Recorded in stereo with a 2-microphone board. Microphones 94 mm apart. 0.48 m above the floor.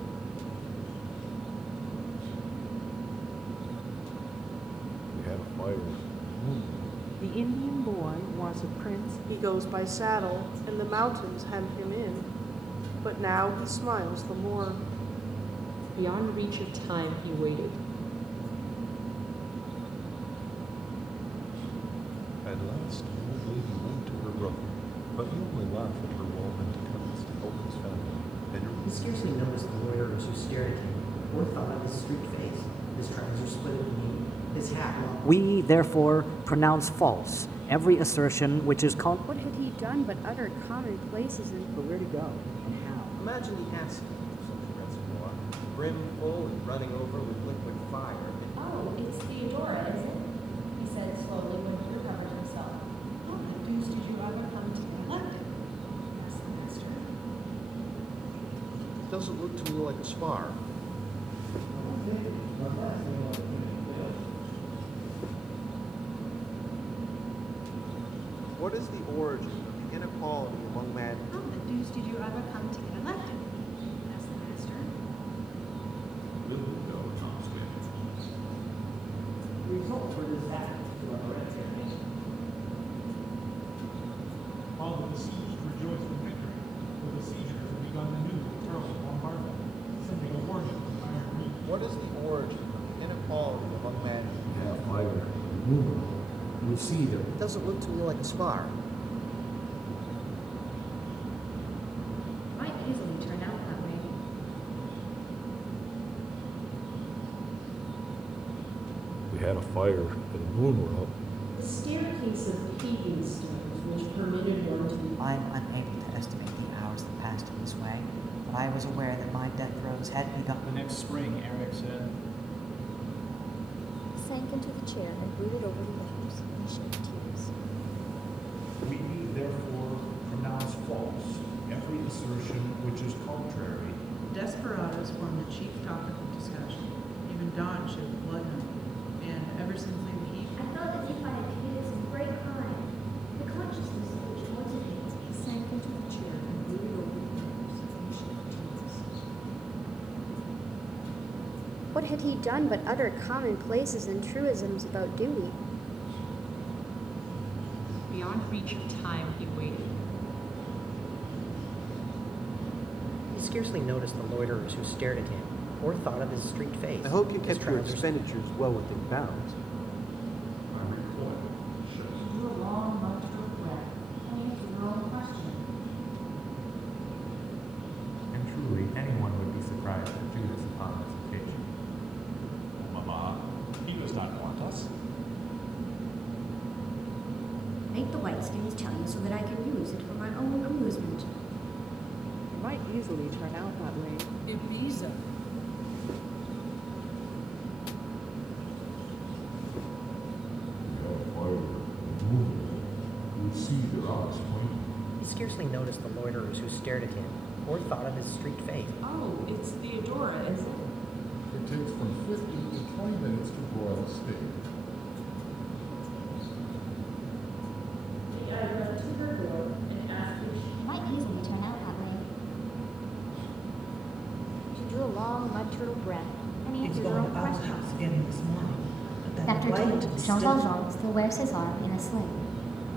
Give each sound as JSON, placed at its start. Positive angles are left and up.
{"t": 5.2, "sound": "a man speaking", "side_deg": -5, "distance_m": 0.9}
{"t": 7.2, "sound": "a woman speaking", "side_deg": 10, "distance_m": 0.8}
{"t": 9.3, "sound": "a woman speaking", "side_deg": -35, "distance_m": 1.6}
{"t": 16.0, "sound": "a woman speaking", "side_deg": -50, "distance_m": 1.4}
{"t": 22.4, "sound": "a man speaking", "side_deg": 5, "distance_m": 2.5}
{"t": 28.9, "sound": "a man speaking", "side_deg": 20, "distance_m": 4.5}
{"t": 35.2, "sound": "a man speaking", "side_deg": 30, "distance_m": 0.7}
{"t": 39.3, "sound": "a woman speaking", "side_deg": -25, "distance_m": 0.7}
{"t": 41.8, "sound": "a man speaking", "side_deg": -30, "distance_m": 0.9}
{"t": 43.2, "sound": "a man speaking", "side_deg": 35, "distance_m": 2.0}
{"t": 48.6, "sound": "a woman speaking", "side_deg": -75, "distance_m": 4.0}
{"t": 53.3, "sound": "a woman speaking", "side_deg": -75, "distance_m": 5.0}
{"t": 59.0, "sound": "a man speaking", "side_deg": -15, "distance_m": 2.0}
{"t": 61.7, "sound": "a man speaking", "side_deg": -60, "distance_m": 9.5}
{"t": 68.6, "sound": "a man speaking", "side_deg": 30, "distance_m": 1.6}
{"t": 71.3, "sound": "a woman speaking", "side_deg": 10, "distance_m": 4.5}
{"t": 76.5, "sound": "a man speaking", "side_deg": -35, "distance_m": 6.0}
{"t": 79.6, "sound": "a man speaking", "side_deg": -35, "distance_m": 5.5}
{"t": 84.8, "sound": "a man speaking", "side_deg": 15, "distance_m": 4.5}
{"t": 91.7, "sound": "a man speaking", "side_deg": -60, "distance_m": 2.5}
{"t": 94.5, "sound": "a man speaking", "side_deg": 30, "distance_m": 5.5}
{"t": 97.3, "sound": "a man speaking", "side_deg": -35, "distance_m": 1.6}
{"t": 102.5, "sound": "a woman speaking", "side_deg": 15, "distance_m": 8.0}
{"t": 109.3, "sound": "a man speaking", "side_deg": 0, "distance_m": 1.4}
{"t": 111.6, "sound": "a woman speaking", "side_deg": -75, "distance_m": 8.5}
{"t": 115.2, "sound": "a man speaking", "side_deg": -40, "distance_m": 3.0}
{"t": 120.7, "sound": "a man speaking", "side_deg": 0, "distance_m": 4.5}
{"t": 124.1, "sound": "a woman speaking", "side_deg": 50, "distance_m": 1.5}
{"t": 128.8, "sound": "a man speaking", "side_deg": 5, "distance_m": 9.0}
{"t": 134.3, "sound": "a woman speaking", "side_deg": 0, "distance_m": 7.5}
{"t": 140.6, "sound": "a woman speaking", "side_deg": -5, "distance_m": 7.5}
{"t": 145.3, "sound": "a woman speaking", "side_deg": 25, "distance_m": 5.5}
{"t": 151.9, "sound": "a woman speaking", "side_deg": -30, "distance_m": 1.3}
{"t": 158.1, "sound": "a woman speaking", "side_deg": 15, "distance_m": 4.0}
{"t": 163.3, "sound": "a man speaking", "side_deg": -15, "distance_m": 1.8}
{"t": 167.0, "sound": "a man speaking", "side_deg": 40, "distance_m": 1.3}
{"t": 170.7, "sound": "a man speaking", "side_deg": -70, "distance_m": 8.0}
{"t": 172.1, "sound": "a woman speaking", "side_deg": -55, "distance_m": 4.5}
{"t": 178.3, "sound": "a man speaking", "side_deg": 25, "distance_m": 4.0}
{"t": 182.8, "sound": "a man speaking", "side_deg": -75, "distance_m": 4.0}
{"t": 187.9, "sound": "a woman speaking", "side_deg": -5, "distance_m": 4.5}
{"t": 192.5, "sound": "a woman speaking", "side_deg": -25, "distance_m": 1.5}
{"t": 194.5, "sound": "a woman speaking", "side_deg": 40, "distance_m": 2.5}
{"t": 200.9, "sound": "a man speaking", "side_deg": 40, "distance_m": 4.0}
{"t": 205.2, "sound": "a man speaking", "side_deg": 20, "distance_m": 2.0}
{"t": 209.0, "sound": "a woman speaking", "side_deg": -75, "distance_m": 4.0}
{"t": 211.5, "sound": "a man speaking", "side_deg": 20, "distance_m": 3.5}
{"t": 218.3, "sound": "a woman speaking", "side_deg": -60, "distance_m": 6.5}
{"t": 220.8, "sound": "a woman speaking", "side_deg": 50, "distance_m": 4.0}
{"t": 224.8, "sound": "a woman speaking", "side_deg": 15, "distance_m": 1.4}
{"t": 226.8, "sound": "a woman speaking", "side_deg": 5, "distance_m": 9.5}
{"t": 229.5, "sound": "a woman speaking", "side_deg": 35, "distance_m": 4.0}